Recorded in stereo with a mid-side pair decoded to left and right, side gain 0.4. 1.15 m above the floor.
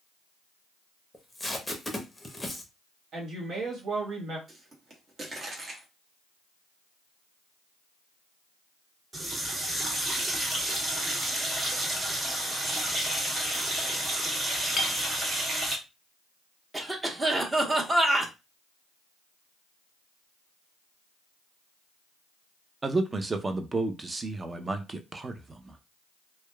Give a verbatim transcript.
And you may as well remember... I looked myself on the boat to see how I might get part of them.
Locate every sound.
1.1 s tape being pulled: 10° left, 0.8 m
3.1 s a woman speaking: 65° right, 1.4 m
4.5 s a pop: 40° right, 1.2 m
9.1 s a running tap: 30° right, 1.8 m
14.8 s a clink: 45° left, 0.6 m
16.7 s a cough: 25° right, 1.1 m
22.8 s a man speaking: 30° right, 0.6 m